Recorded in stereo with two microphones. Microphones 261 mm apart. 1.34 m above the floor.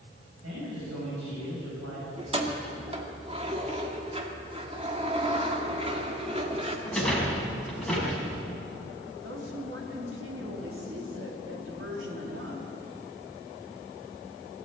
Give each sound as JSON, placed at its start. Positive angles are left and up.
{"t": 0.4, "sound": "a man speaking", "side_deg": -60, "distance_m": 8.0}
{"t": 2.2, "sound": "keys jangling", "side_deg": -25, "distance_m": 2.0}
{"t": 6.9, "sound": "a rattle", "side_deg": 5, "distance_m": 4.5}
{"t": 9.2, "sound": "a woman speaking", "side_deg": -55, "distance_m": 3.5}